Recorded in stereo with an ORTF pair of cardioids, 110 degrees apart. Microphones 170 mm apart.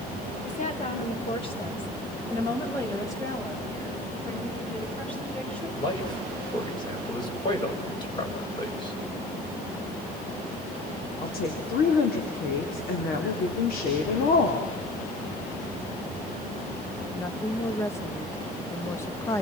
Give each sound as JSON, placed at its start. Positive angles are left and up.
{"t": 0.4, "sound": "a woman speaking", "azimuth_deg": 45, "distance_m": 4.0}
{"t": 5.8, "sound": "a man speaking", "azimuth_deg": 25, "distance_m": 5.5}
{"t": 11.2, "sound": "a woman speaking", "azimuth_deg": 65, "distance_m": 3.5}
{"t": 17.1, "sound": "a woman speaking", "azimuth_deg": 15, "distance_m": 1.2}